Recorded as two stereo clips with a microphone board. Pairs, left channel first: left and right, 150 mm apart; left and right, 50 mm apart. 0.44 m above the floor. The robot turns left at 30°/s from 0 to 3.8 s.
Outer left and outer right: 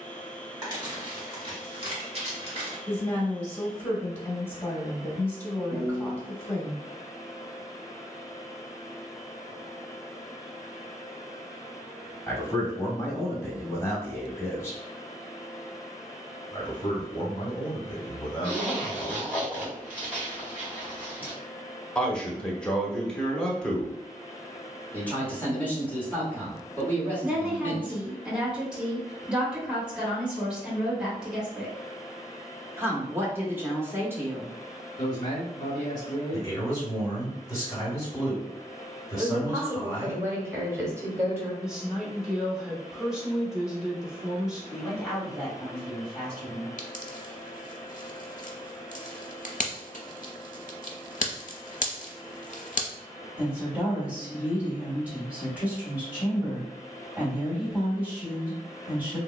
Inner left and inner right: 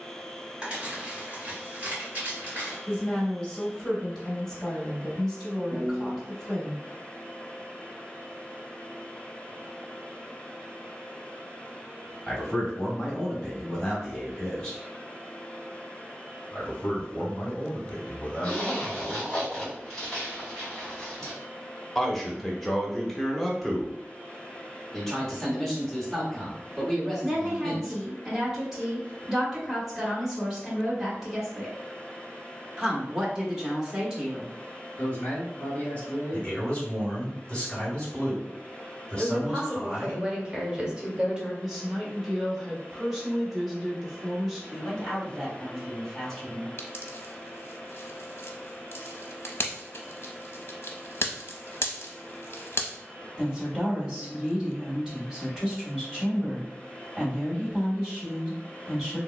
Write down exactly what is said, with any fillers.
His manner was so fervent and inspiring that Mister Lorry caught the flame. I prefer to form my own opinion without the aid of his. I prefer to form my own opinion without... I should think Jolly Good care not to. They tried to send a mission to stop Cobb, but we arrested him. Then they had tea, and after tea, Doctor Crofts got on his horse and rode back to Guestwick. Hum, what did the General say to you? Those men? Bobby asked wearily. The air was warm, the sky was blue. The was sun was high. It possible for the wedding carriages to go to... Miss Nightingale had personally visited the former... We went out of that cornfield faster than... Then Sir Doris leaded him to Sir Tristram's chamber, and there he found his shield and shook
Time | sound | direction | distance
0.6 | crumpling | 25° right (ahead or behind) | 1.6 m
2.9 | a woman speaking | 15° left (ahead or behind) | 1.0 m
5.7 | a piano | 30° right (ahead or behind) | 1.9 m
12.3 | a man speaking | 15° left (ahead or behind) | 1.2 m
16.5 | a man speaking | 30° left (ahead or behind) | 1.5 m
18.4 | a zipper | 10° left (ahead or behind) | 1.7 m
21.9 | a man speaking | 5° left (ahead or behind) | 0.7 m
24.9 | a man speaking | 10° left (ahead or behind) | 1.2 m
27.2 | a woman speaking | 5° right (ahead or behind) | 1.6 m
32.8 | a woman speaking | 15° right (ahead or behind) | 0.9 m
35.0 | a man speaking | 30° left (ahead or behind) | 1.5 m
36.3 | a man speaking | 20° left (ahead or behind) | 1.6 m
39.2 | a woman speaking | 20° right (ahead or behind) | 0.9 m
41.6 | a woman speaking | 5° right (ahead or behind) | 0.9 m
44.7 | a man speaking | 5° left (ahead or behind) | 1.9 m
46.8 | a pop | 60° left (ahead or behind) | 0.6 m
53.4 | a woman speaking | 10° right (ahead or behind) | 1.7 m